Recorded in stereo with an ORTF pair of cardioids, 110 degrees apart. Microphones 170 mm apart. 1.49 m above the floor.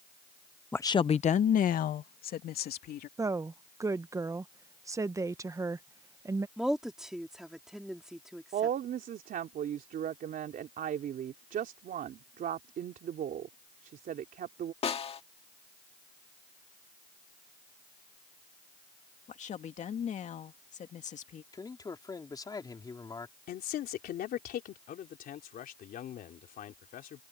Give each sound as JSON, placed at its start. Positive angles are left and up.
{"t": 0.7, "sound": "a woman speaking", "azimuth_deg": 10}
{"t": 3.2, "sound": "a woman speaking", "azimuth_deg": -20}
{"t": 6.6, "sound": "a woman speaking", "azimuth_deg": -5}
{"t": 8.5, "sound": "a woman speaking", "azimuth_deg": -55}
{"t": 14.8, "sound": "a snare drum", "azimuth_deg": 35}
{"t": 19.3, "sound": "a woman speaking", "azimuth_deg": 45}
{"t": 21.5, "sound": "a man speaking", "azimuth_deg": 20}
{"t": 23.5, "sound": "a man speaking", "azimuth_deg": 65}
{"t": 24.9, "sound": "a man speaking", "azimuth_deg": 55}